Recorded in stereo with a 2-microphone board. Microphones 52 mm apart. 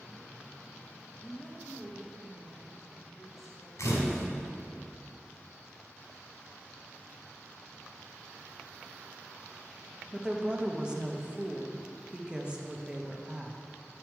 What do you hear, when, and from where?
1.2 s a woman speaking: 10° right (ahead or behind), 1.4 m; by 4.8 s centre (ahead or behind), 1.4 m
3.8 s a camera shutter: 85° left, 1.8 m
10.1 s a woman speaking: 15° right (ahead or behind), 0.7 m